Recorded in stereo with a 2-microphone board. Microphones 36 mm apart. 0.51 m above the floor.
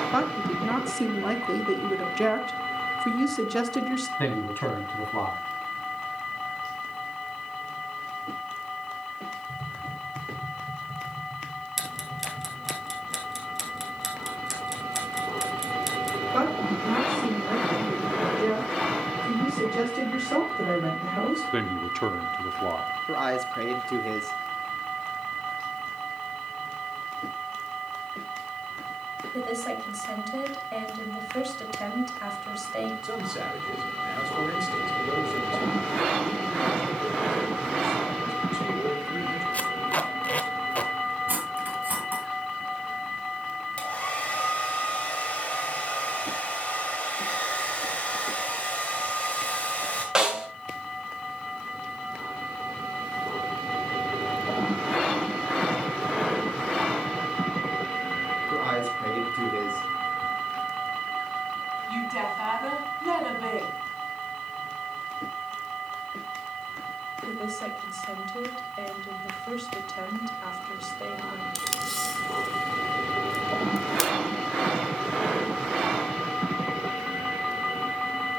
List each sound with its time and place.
0.1 s a woman speaking: 5° left (ahead or behind), 1.1 m
4.2 s a man speaking: 75° left (ahead or behind), 3 m
9.5 s tapping: 30° left (ahead or behind), 2 m
11.8 s ticking: 5° right (ahead or behind), 1.8 m
16.3 s a woman speaking: 35° right (ahead or behind), 3 m
21.5 s a man speaking: 20° left (ahead or behind), 0.8 m
23.1 s a man speaking: 15° left (ahead or behind), 0.7 m
29.3 s a woman speaking: centre (ahead or behind), 3 m
33.0 s a man speaking: 15° right (ahead or behind), 3 m
39.5 s tape being pulled: 45° left (ahead or behind), 1.0 m
41.3 s cutlery clinking: 70° right (ahead or behind), 2.5 m
43.8 s a hair dryer: 40° left (ahead or behind), 2.5 m
50.1 s a snare drum: 15° right (ahead or behind), 2.5 m
58.5 s a man speaking: 50° right (ahead or behind), 5 m
61.9 s a woman speaking: 20° right (ahead or behind), 6 m
67.3 s a woman speaking: 10° left (ahead or behind), 2.5 m
71.5 s tape being pulled: 10° left (ahead or behind), 0.9 m